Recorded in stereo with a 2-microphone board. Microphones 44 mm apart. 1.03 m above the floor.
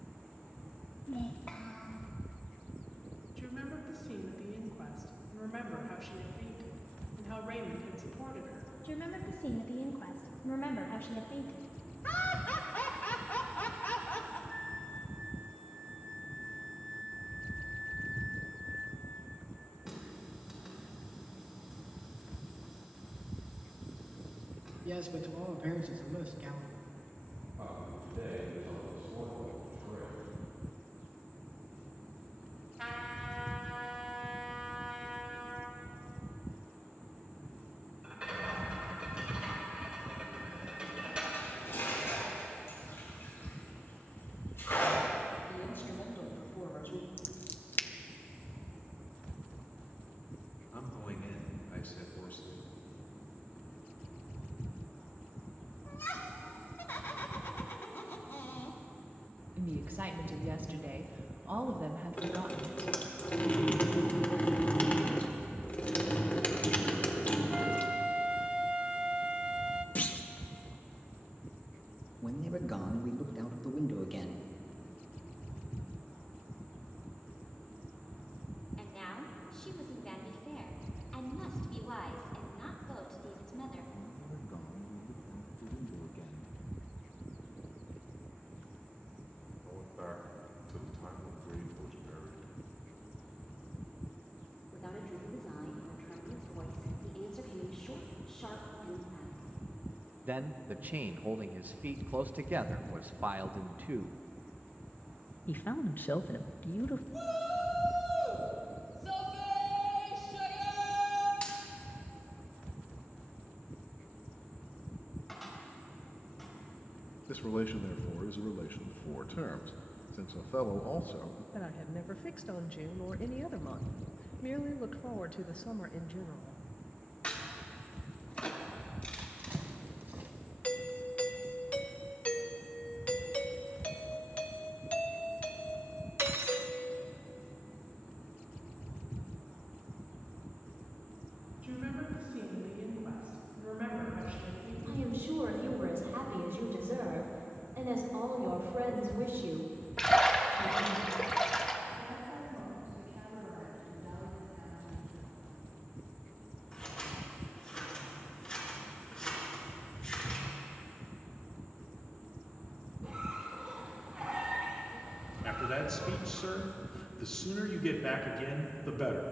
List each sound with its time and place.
1.1 s a child speaking: 70° left (ahead or behind), 0.7 m; by 2.1 s centre (ahead or behind), 1.3 m
3.4 s a woman speaking: centre (ahead or behind), 2.5 m
8.8 s a woman speaking: 55° left (ahead or behind), 1.1 m
12.0 s laughter: 45° left (ahead or behind), 1.2 m
14.5 s a flute: 20° left (ahead or behind), 2.5 m
19.9 s a running tap: 10° right (ahead or behind), 4.5 m
24.8 s a man speaking: 35° right (ahead or behind), 1.7 m
27.6 s a man speaking: 80° right, 5.5 m
32.8 s a trumpet: 10° right (ahead or behind), 2 m
38.0 s a rattle: 25° right (ahead or behind), 4 m
41.3 s cutlery clinking: 75° left (ahead or behind), 6 m
45.5 s a woman speaking: 60° left (ahead or behind), 3.5 m
47.2 s scissors: 55° left (ahead or behind), 0.6 m
50.7 s a man speaking: 45° left (ahead or behind), 2.5 m
55.9 s laughter: 65° left (ahead or behind), 1.7 m
59.6 s a woman speaking: 50° right (ahead or behind), 1.4 m
62.2 s dripping: 40° left (ahead or behind), 1.3 m
67.5 s a flute: 25° right (ahead or behind), 0.8 m
70.0 s a clunk: 40° left (ahead or behind), 0.7 m
72.2 s a man speaking: centre (ahead or behind), 1.5 m
78.8 s a woman speaking: 15° left (ahead or behind), 2 m
83.9 s a man speaking: 75° left (ahead or behind), 0.8 m
89.7 s a man speaking: 5° right (ahead or behind), 3 m
94.7 s a woman speaking: 20° left (ahead or behind), 1.6 m
100.2 s a man speaking: 45° right (ahead or behind), 0.5 m
105.5 s a man speaking: 50° left (ahead or behind), 0.5 m
107.1 s a shout: centre (ahead or behind), 1.7 m
111.4 s a dropped coin: 30° left (ahead or behind), 2.5 m
115.3 s a cupboard door: 5° left (ahead or behind), 5 m
117.3 s a man speaking: 45° left (ahead or behind), 0.7 m
121.5 s a woman speaking: 25° left (ahead or behind), 0.6 m
127.2 s a crack: 35° left (ahead or behind), 2 m
129.2 s a drawer: 55° right (ahead or behind), 1.6 m
130.6 s a doorbell: 30° left (ahead or behind), 0.8 m
136.2 s cutlery clinking: 80° right, 0.6 m
141.6 s a woman speaking: 40° right (ahead or behind), 7 m
144.8 s a woman speaking: 80° right, 3 m
150.0 s a splash: 15° left (ahead or behind), 1.5 m
152.0 s a woman speaking: 60° right (ahead or behind), 4 m
156.7 s scissors: 20° left (ahead or behind), 4.5 m
163.0 s a squeak: 30° right (ahead or behind), 4 m
165.4 s a man speaking: 15° left (ahead or behind), 2 m